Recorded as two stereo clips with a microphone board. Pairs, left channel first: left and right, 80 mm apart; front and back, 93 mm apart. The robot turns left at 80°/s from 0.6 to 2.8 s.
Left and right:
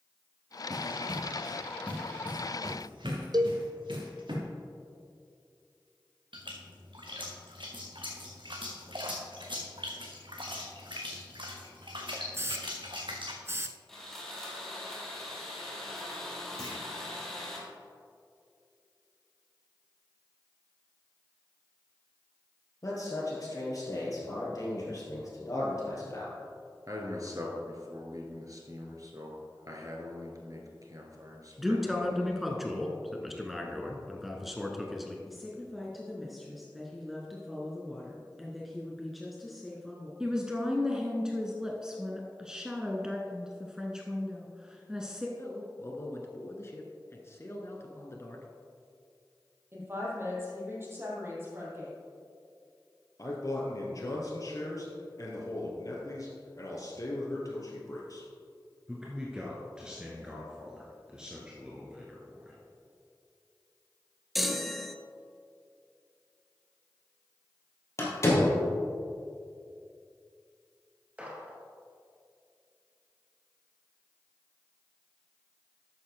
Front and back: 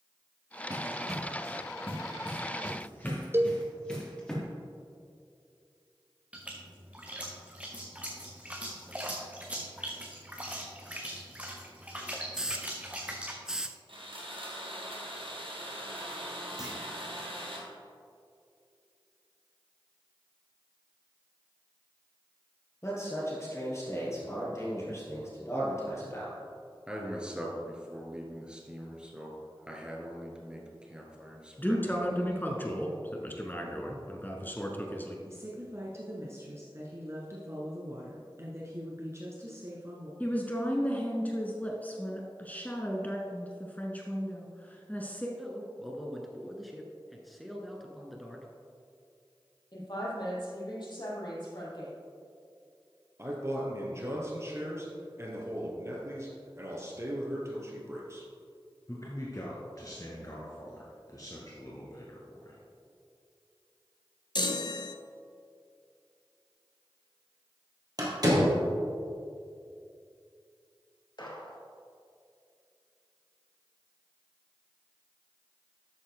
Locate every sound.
0.7 s running footsteps: 135° left, 2.5 m; by 4.3 s 80° right, 5 m
3.3 s a cowbell: 115° right, 0.7 m
6.3 s a splash: 105° right, 1.8 m
12.3 s a hiss: 105° right, 0.5 m
13.9 s sawing: 175° left, 2 m
16.6 s a clunk: 135° left, 3 m
22.8 s a man speaking: 55° left, 3 m
26.9 s a man speaking: 105° right, 1.9 m
31.6 s a man speaking: 5° right, 1.3 m
35.3 s a woman speaking: straight behind, 1.4 m
40.2 s a woman speaking: 25° right, 1.1 m
45.4 s a man speaking: 90° left, 1.5 m
49.7 s a woman speaking: 30° right, 3 m
53.2 s a man speaking: 125° left, 2.5 m
58.9 s a man speaking: 15° right, 1.5 m
64.3 s a chime: straight ahead, 0.6 m
68.0 s a door slam: 140° left, 2.5 m
71.2 s a gunshot: 20° right, 1.7 m